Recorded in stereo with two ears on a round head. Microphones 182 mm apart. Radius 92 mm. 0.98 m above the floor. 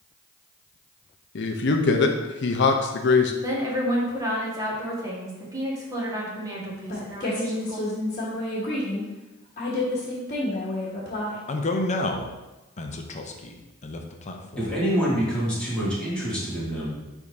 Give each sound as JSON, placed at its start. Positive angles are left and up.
{"t": 1.4, "sound": "a man speaking", "side_deg": 60, "distance_m": 0.7}
{"t": 3.4, "sound": "a woman speaking", "side_deg": -15, "distance_m": 1.6}
{"t": 6.9, "sound": "a woman speaking", "side_deg": 40, "distance_m": 1.4}
{"t": 11.5, "sound": "a man speaking", "side_deg": 35, "distance_m": 0.7}
{"t": 14.6, "sound": "a man speaking", "side_deg": 5, "distance_m": 2.5}